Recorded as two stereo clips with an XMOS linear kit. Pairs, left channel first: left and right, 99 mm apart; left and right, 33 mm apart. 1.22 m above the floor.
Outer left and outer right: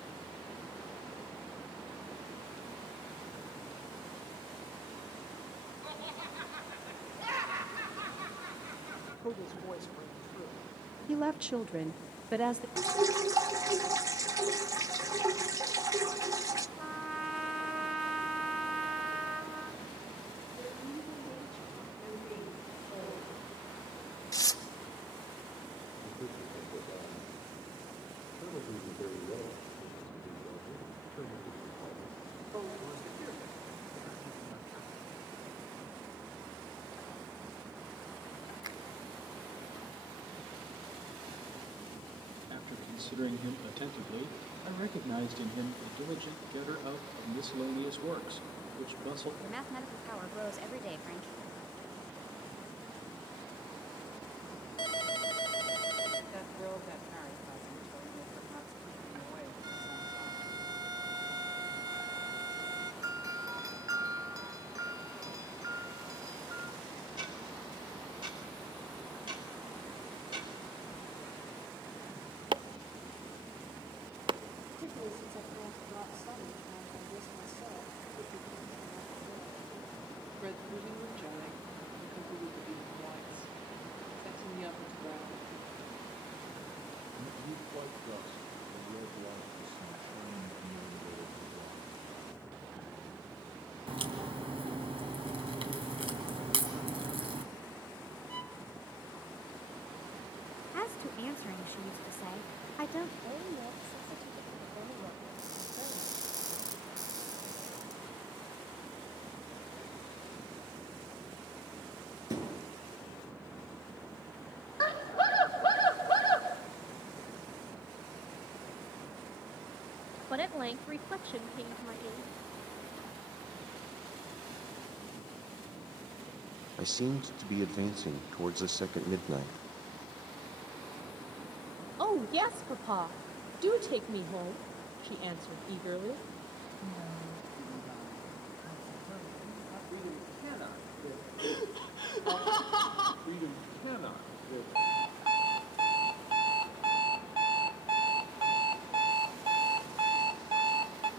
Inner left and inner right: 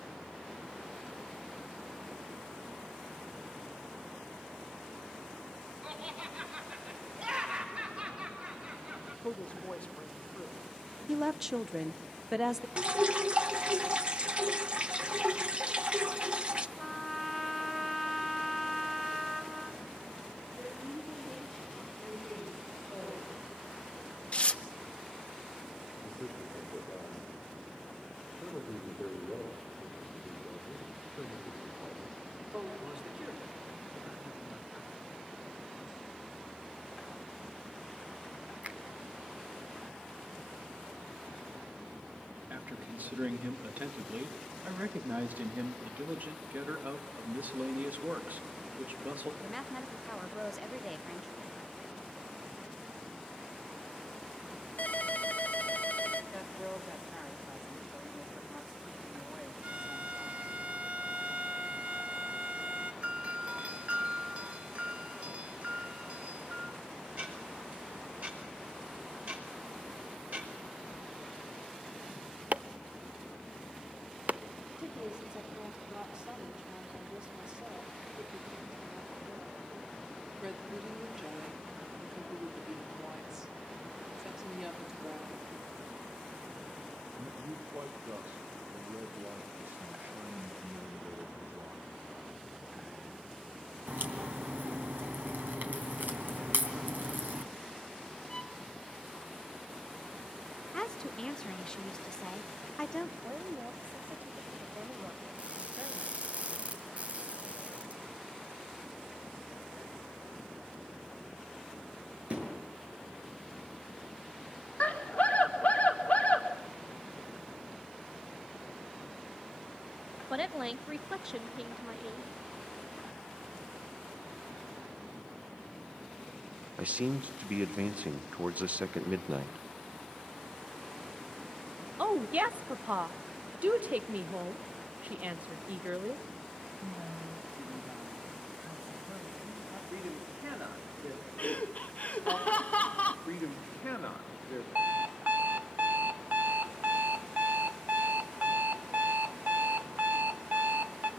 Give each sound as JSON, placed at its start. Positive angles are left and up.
{"t": 5.8, "sound": "laughter", "side_deg": -35, "distance_m": 4.0}
{"t": 9.2, "sound": "a woman speaking", "side_deg": 40, "distance_m": 1.9}
{"t": 11.1, "sound": "a woman speaking", "side_deg": -10, "distance_m": 0.7}
{"t": 12.8, "sound": "dripping", "side_deg": -35, "distance_m": 0.8}
{"t": 16.8, "sound": "a trumpet", "side_deg": -5, "distance_m": 1.6}
{"t": 20.6, "sound": "a woman speaking", "side_deg": 5, "distance_m": 6.0}
{"t": 24.3, "sound": "tearing paper", "side_deg": 40, "distance_m": 1.1}
{"t": 26.0, "sound": "a man speaking", "side_deg": 15, "distance_m": 3.5}
{"t": 32.5, "sound": "a man speaking", "side_deg": -30, "distance_m": 4.0}
{"t": 38.6, "sound": "a finger snap", "side_deg": -45, "distance_m": 3.0}
{"t": 42.5, "sound": "a man speaking", "side_deg": -60, "distance_m": 1.8}
{"t": 49.4, "sound": "a woman speaking", "side_deg": 0, "distance_m": 0.7}
{"t": 54.8, "sound": "a ringtone", "side_deg": 55, "distance_m": 1.2}
{"t": 56.3, "sound": "a woman speaking", "side_deg": -5, "distance_m": 3.0}
{"t": 59.6, "sound": "a violin", "side_deg": -45, "distance_m": 1.0}
{"t": 63.0, "sound": "a doorbell", "side_deg": -40, "distance_m": 1.1}
{"t": 67.1, "sound": "ticking", "side_deg": -55, "distance_m": 5.0}
{"t": 72.5, "sound": "chopping", "side_deg": -60, "distance_m": 0.6}
{"t": 74.7, "sound": "a woman speaking", "side_deg": -30, "distance_m": 2.5}
{"t": 80.4, "sound": "a woman speaking", "side_deg": -15, "distance_m": 2.5}
{"t": 87.2, "sound": "a man speaking", "side_deg": -75, "distance_m": 1.1}
{"t": 93.9, "sound": "a crack", "side_deg": -70, "distance_m": 3.0}
{"t": 98.3, "sound": "a violin", "side_deg": 20, "distance_m": 1.2}
{"t": 100.7, "sound": "a woman speaking", "side_deg": 20, "distance_m": 0.5}
{"t": 103.2, "sound": "a woman speaking", "side_deg": -60, "distance_m": 1.0}
{"t": 105.3, "sound": "crushing", "side_deg": -40, "distance_m": 4.5}
{"t": 112.3, "sound": "a thud", "side_deg": -40, "distance_m": 6.5}
{"t": 114.8, "sound": "a scream", "side_deg": 45, "distance_m": 4.5}
{"t": 120.3, "sound": "a woman speaking", "side_deg": -15, "distance_m": 0.6}
{"t": 126.8, "sound": "a man speaking", "side_deg": -45, "distance_m": 0.7}
{"t": 132.0, "sound": "a woman speaking", "side_deg": -50, "distance_m": 0.8}
{"t": 136.8, "sound": "a man speaking", "side_deg": 0, "distance_m": 2.0}
{"t": 139.9, "sound": "a man speaking", "side_deg": -65, "distance_m": 3.0}
{"t": 141.4, "sound": "laughter", "side_deg": 50, "distance_m": 1.0}
{"t": 143.3, "sound": "a man speaking", "side_deg": 80, "distance_m": 1.7}
{"t": 144.8, "sound": "an alarm clock", "side_deg": -65, "distance_m": 0.9}